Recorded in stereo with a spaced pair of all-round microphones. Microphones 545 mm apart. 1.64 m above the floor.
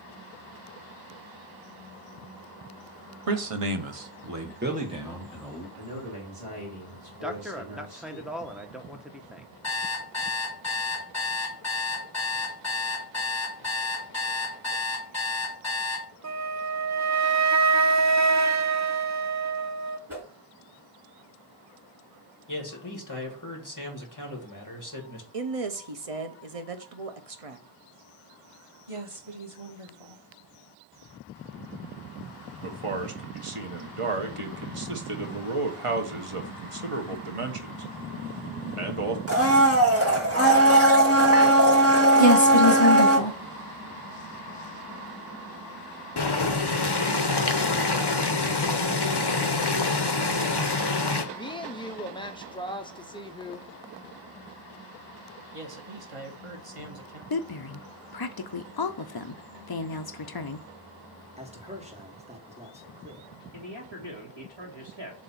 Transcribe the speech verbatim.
Chris and Amos laid Billy down in a a note of anxiety. Doctor, I'm not kind at all, and I don't want to be thanked. Yes, at least I have heard Sam's account of the matter, said Mister In this, he said, is a vegetable extract. Yes, but he's wonderful. So far as could be seen in the dark, it consisted of a row of houses of considerable dimensions, and all... Yes, but he's wonderful. To see who. Yes, at least I have heard Sam's account. Food bearing, practically all of them, they announced returning. As to Hersheims, that was not so clear. In the afternoon, he turned his steps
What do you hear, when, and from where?
3.3 s a man speaking: 75° right (ahead or behind), 1.0 m; by 5.7 s 5° left (ahead or behind), 1.8 m
5.8 s a man speaking: 70° right (ahead or behind), 3 m
7.2 s a man speaking: centre (ahead or behind), 0.9 m
9.6 s an alarm clock: 30° left (ahead or behind), 2.5 m
16.2 s a flute: 35° right (ahead or behind), 0.5 m
20.1 s a whoosh: 30° right (ahead or behind), 2 m
22.5 s a man speaking: 35° left (ahead or behind), 2 m
25.3 s a woman speaking: 85° right, 1.0 m
28.9 s a woman speaking: 70° right (ahead or behind), 2.0 m
32.6 s a man speaking: 65° right (ahead or behind), 1.1 m
39.3 s a blender: 25° right (ahead or behind), 1.3 m
42.2 s a woman speaking: 55° left (ahead or behind), 2.5 m
46.2 s boiling: 45° left (ahead or behind), 0.8 m
51.3 s a woman speaking: 10° left (ahead or behind), 0.7 m
55.5 s a man speaking: 70° right (ahead or behind), 1.4 m
57.3 s a woman speaking: 45° left (ahead or behind), 0.5 m
61.4 s a man speaking: 10° right (ahead or behind), 1.5 m
63.5 s a man speaking: 60° right (ahead or behind), 1.7 m